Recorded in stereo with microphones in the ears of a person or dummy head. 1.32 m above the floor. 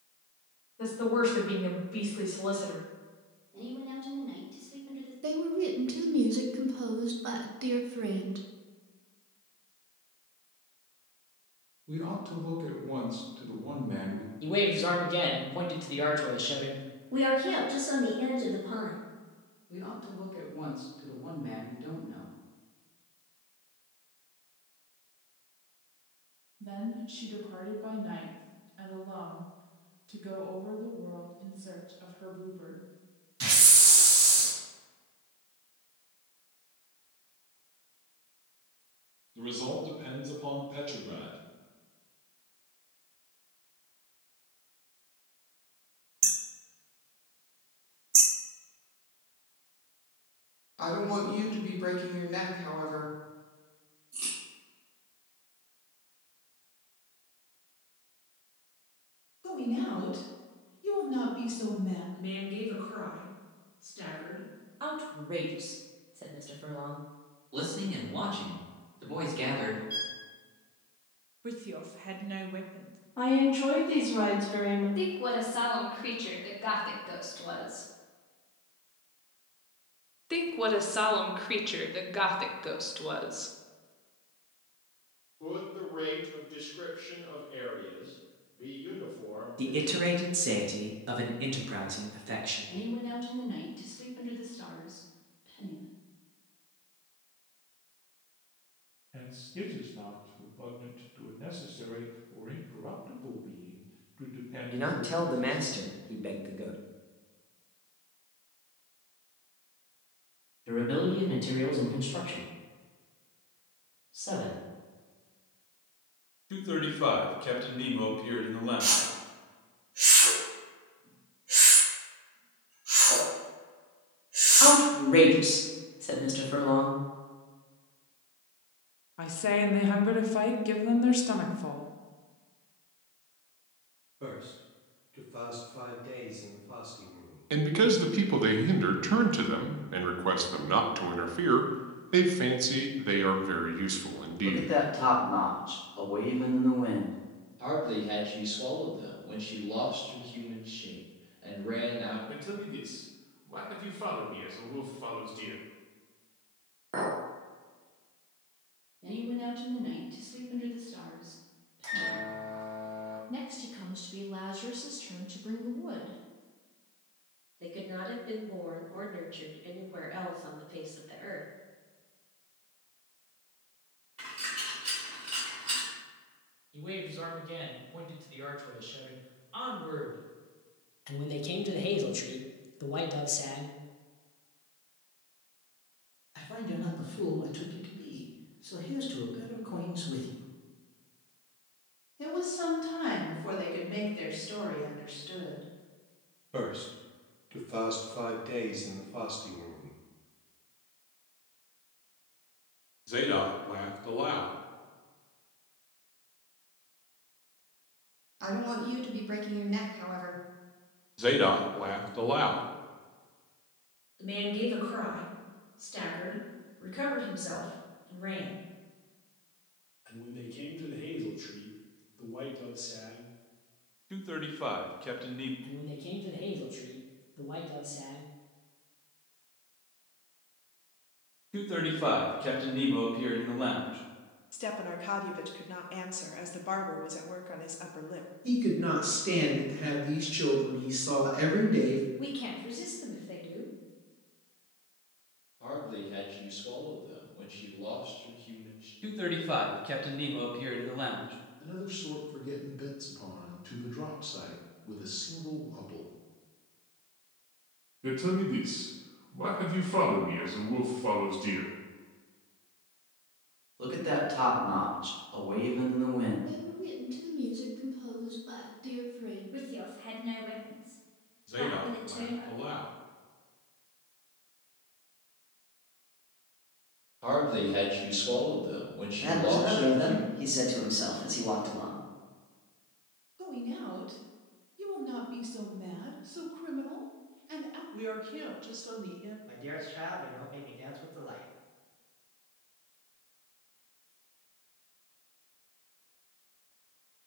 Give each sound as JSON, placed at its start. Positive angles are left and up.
{"t": 0.8, "sound": "a woman speaking", "side_deg": 45, "distance_m": 1.9}
{"t": 3.5, "sound": "a woman speaking", "side_deg": -15, "distance_m": 1.1}
{"t": 5.2, "sound": "a woman speaking", "side_deg": -50, "distance_m": 0.5}
{"t": 11.9, "sound": "a man speaking", "side_deg": -30, "distance_m": 1.0}
{"t": 14.4, "sound": "a man speaking", "side_deg": 25, "distance_m": 0.7}
{"t": 17.1, "sound": "a woman speaking", "side_deg": -30, "distance_m": 0.9}
{"t": 19.7, "sound": "a man speaking", "side_deg": 40, "distance_m": 1.6}
{"t": 26.6, "sound": "a woman speaking", "side_deg": -70, "distance_m": 1.3}
{"t": 33.4, "sound": "a hiss", "side_deg": -85, "distance_m": 1.1}
{"t": 39.4, "sound": "a man speaking", "side_deg": -35, "distance_m": 1.7}
{"t": 46.2, "sound": "hammering", "side_deg": -40, "distance_m": 0.6}
{"t": 50.8, "sound": "a woman speaking", "side_deg": 55, "distance_m": 1.6}
{"t": 54.1, "sound": "a crack", "side_deg": -20, "distance_m": 1.4}
{"t": 59.4, "sound": "a woman speaking", "side_deg": 40, "distance_m": 1.2}
{"t": 62.1, "sound": "a woman speaking", "side_deg": 65, "distance_m": 1.8}
{"t": 64.8, "sound": "a woman speaking", "side_deg": -20, "distance_m": 0.5}
{"t": 67.5, "sound": "a man speaking", "side_deg": -65, "distance_m": 1.9}
{"t": 69.9, "sound": "a violin", "side_deg": -10, "distance_m": 0.6}
{"t": 71.4, "sound": "a woman speaking", "side_deg": -40, "distance_m": 0.5}
{"t": 73.2, "sound": "a woman speaking", "side_deg": 20, "distance_m": 1.2}
{"t": 75.0, "sound": "a woman speaking", "side_deg": 50, "distance_m": 1.0}
{"t": 80.3, "sound": "a woman speaking", "side_deg": -5, "distance_m": 0.5}
{"t": 85.4, "sound": "a man speaking", "side_deg": 25, "distance_m": 1.8}
{"t": 89.6, "sound": "a man speaking", "side_deg": -55, "distance_m": 0.6}
{"t": 92.7, "sound": "a woman speaking", "side_deg": 40, "distance_m": 1.9}
{"t": 99.1, "sound": "a man speaking", "side_deg": -10, "distance_m": 0.9}
{"t": 104.7, "sound": "a man speaking", "side_deg": -5, "distance_m": 0.6}
{"t": 110.7, "sound": "a man speaking", "side_deg": 35, "distance_m": 1.6}
{"t": 116.5, "sound": "a man speaking", "side_deg": 70, "distance_m": 0.7}
{"t": 118.8, "sound": "a whoosh", "side_deg": -50, "distance_m": 0.6}
{"t": 124.6, "sound": "a woman speaking", "side_deg": 40, "distance_m": 0.9}
{"t": 129.2, "sound": "a woman speaking", "side_deg": 65, "distance_m": 0.6}
{"t": 134.2, "sound": "a man speaking", "side_deg": -65, "distance_m": 1.6}
{"t": 137.5, "sound": "a man speaking", "side_deg": -75, "distance_m": 0.5}
{"t": 144.4, "sound": "a man speaking", "side_deg": 20, "distance_m": 1.4}
{"t": 147.6, "sound": "a man speaking", "side_deg": -50, "distance_m": 1.6}
{"t": 152.3, "sound": "a man speaking", "side_deg": -15, "distance_m": 1.0}
{"t": 156.9, "sound": "a clink", "side_deg": -45, "distance_m": 0.9}
{"t": 159.0, "sound": "a woman speaking", "side_deg": -35, "distance_m": 1.1}
{"t": 161.8, "sound": "a microwave", "side_deg": -80, "distance_m": 1.4}
{"t": 163.3, "sound": "a woman speaking", "side_deg": -5, "distance_m": 0.6}
{"t": 167.6, "sound": "a woman speaking", "side_deg": -45, "distance_m": 1.1}
{"t": 174.2, "sound": "a dropped coin", "side_deg": -35, "distance_m": 1.4}
{"t": 176.7, "sound": "a man speaking", "side_deg": -80, "distance_m": 1.9}
{"t": 181.1, "sound": "a man speaking", "side_deg": 80, "distance_m": 0.8}
{"t": 186.3, "sound": "a man speaking", "side_deg": 60, "distance_m": 1.0}
{"t": 192.2, "sound": "a woman speaking", "side_deg": 25, "distance_m": 1.8}
{"t": 196.5, "sound": "a man speaking", "side_deg": -30, "distance_m": 1.3}
{"t": 203.1, "sound": "a man speaking", "side_deg": 50, "distance_m": 0.7}
{"t": 208.4, "sound": "a woman speaking", "side_deg": -60, "distance_m": 1.0}
{"t": 211.2, "sound": "a man speaking", "side_deg": 0, "distance_m": 0.5}
{"t": 214.2, "sound": "a woman speaking", "side_deg": 20, "distance_m": 2.0}
{"t": 220.1, "sound": "a man speaking", "side_deg": 50, "distance_m": 1.6}
{"t": 224.1, "sound": "a man speaking", "side_deg": 0, "distance_m": 0.5}
{"t": 225.6, "sound": "a man speaking", "side_deg": 70, "distance_m": 1.5}
{"t": 231.5, "sound": "a man speaking", "side_deg": 0, "distance_m": 0.7}
{"t": 234.5, "sound": "a woman speaking", "side_deg": 40, "distance_m": 0.6}
{"t": 238.4, "sound": "a woman speaking", "side_deg": -40, "distance_m": 1.0}
{"t": 242.2, "sound": "a woman speaking", "side_deg": 35, "distance_m": 1.1}
{"t": 245.6, "sound": "a man speaking", "side_deg": 55, "distance_m": 1.3}
{"t": 249.0, "sound": "a man speaking", "side_deg": -10, "distance_m": 0.9}
{"t": 251.6, "sound": "a man speaking", "side_deg": 25, "distance_m": 1.6}
{"t": 258.0, "sound": "a man speaking", "side_deg": -65, "distance_m": 1.2}
{"t": 263.8, "sound": "a man speaking", "side_deg": -55, "distance_m": 1.7}
{"t": 266.4, "sound": "a woman speaking", "side_deg": -75, "distance_m": 1.0}
{"t": 269.5, "sound": "a woman speaking", "side_deg": -40, "distance_m": 0.9}
{"t": 271.5, "sound": "a man speaking", "side_deg": 65, "distance_m": 1.0}
{"t": 277.2, "sound": "a man speaking", "side_deg": -5, "distance_m": 1.3}
{"t": 279.2, "sound": "a man speaking", "side_deg": -5, "distance_m": 1.0}
{"t": 283.4, "sound": "a woman speaking", "side_deg": -50, "distance_m": 0.8}
{"t": 287.9, "sound": "a woman speaking", "side_deg": -45, "distance_m": 0.8}
{"t": 289.5, "sound": "a man speaking", "side_deg": -70, "distance_m": 1.8}